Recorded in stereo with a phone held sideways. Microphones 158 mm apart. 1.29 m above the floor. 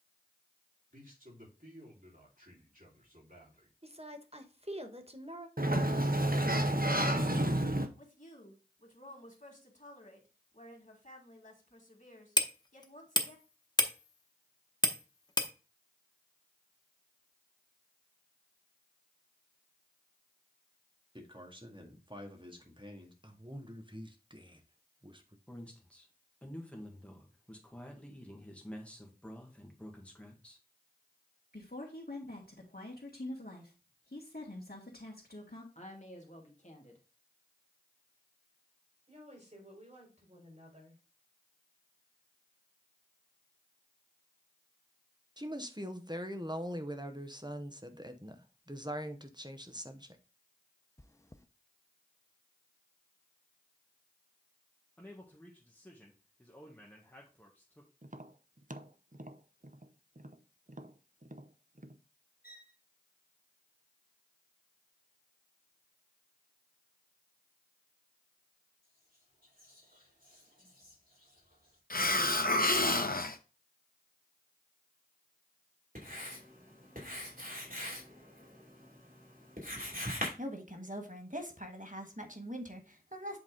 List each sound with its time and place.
0.9 s a man speaking: 65° right (ahead or behind), 4 m
3.8 s a woman speaking: 40° right (ahead or behind), 1.0 m
5.6 s a sliding door: 65° right (ahead or behind), 0.8 m
8.0 s a woman speaking: 55° left (ahead or behind), 2 m
12.4 s hammering: 25° left (ahead or behind), 0.8 m
21.1 s a man speaking: 30° right (ahead or behind), 1.8 m
23.2 s a man speaking: 30° right (ahead or behind), 1.1 m
25.5 s a man speaking: 10° left (ahead or behind), 1.8 m
31.5 s a woman speaking: 70° left (ahead or behind), 1.7 m
35.8 s a woman speaking: 50° left (ahead or behind), 2 m
39.1 s a woman speaking: 45° right (ahead or behind), 4.5 m
45.4 s a woman speaking: 25° right (ahead or behind), 0.9 m
51.0 s chewing: 20° left (ahead or behind), 0.5 m
55.0 s a man speaking: 10° left (ahead or behind), 1.3 m
58.0 s tapping: 55° right (ahead or behind), 0.6 m
62.4 s a violin: 65° left (ahead or behind), 1.7 m
68.8 s whispering: 65° right (ahead or behind), 4 m
71.9 s a hiss: 65° left (ahead or behind), 0.7 m
76.0 s writing: 60° right (ahead or behind), 2.5 m
80.4 s a woman speaking: 55° right (ahead or behind), 1.3 m